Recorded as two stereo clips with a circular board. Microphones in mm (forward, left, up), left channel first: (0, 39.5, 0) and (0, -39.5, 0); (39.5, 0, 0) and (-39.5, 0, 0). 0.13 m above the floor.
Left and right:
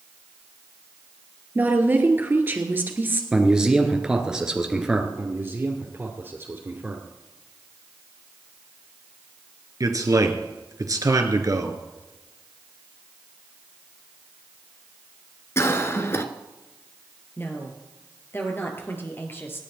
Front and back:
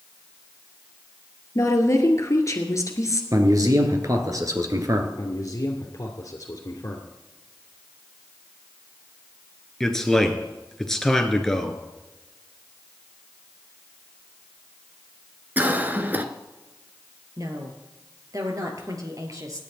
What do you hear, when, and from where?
1.6 s a woman speaking: 35° right, 2.5 m
3.3 s a man speaking: 170° right, 2 m
5.2 s a man speaking: 35° right, 2.5 m
9.8 s a man speaking: 85° right, 2 m
15.6 s a cough: 125° left, 1.5 m
17.4 s a woman speaking: 145° left, 3 m